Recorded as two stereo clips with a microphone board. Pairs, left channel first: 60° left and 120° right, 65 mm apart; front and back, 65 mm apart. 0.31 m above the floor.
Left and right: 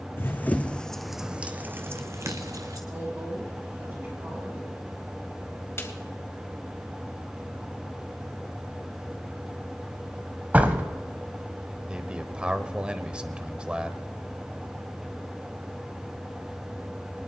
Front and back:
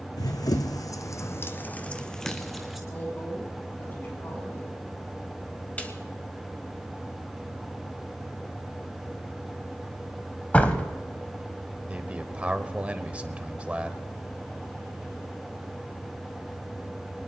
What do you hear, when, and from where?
0.2 s running footsteps: 10° left, 1.1 m; by 2.8 s 90° right, 1.4 m
2.9 s a woman speaking: 55° right, 8.5 m
5.8 s a snare drum: 55° left, 1.8 m
10.5 s a door slam: 60° right, 1.4 m
11.9 s a man speaking: 160° right, 1.0 m